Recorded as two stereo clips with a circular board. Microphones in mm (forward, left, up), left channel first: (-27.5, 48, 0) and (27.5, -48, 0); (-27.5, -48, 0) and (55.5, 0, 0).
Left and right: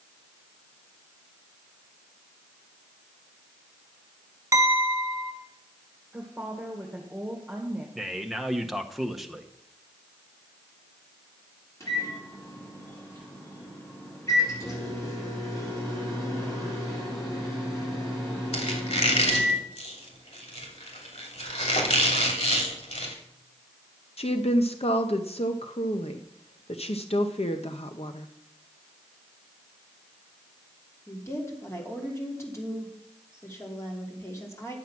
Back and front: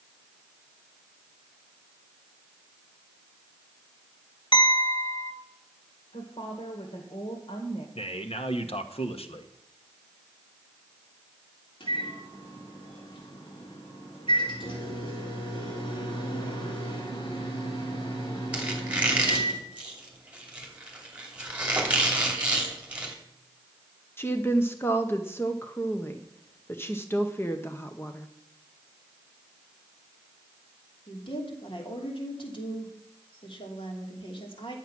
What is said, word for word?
Her father was an old unmarried. Nay, now you talk foolishly. She had been scalded so cruelly that she still feared the hot water. "You did what I ordered you to do," said Chauvelin with impatience. "I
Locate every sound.
4.5 s a clink: 125° right, 1.7 m
6.1 s a woman speaking: 140° right, 2 m
8.0 s a man speaking: 150° right, 1.1 m
11.8 s a microwave: straight behind, 3.5 m
18.5 s a squeak: 105° left, 2.5 m
24.2 s a woman speaking: 145° left, 0.8 m
31.1 s a woman speaking: 175° right, 3 m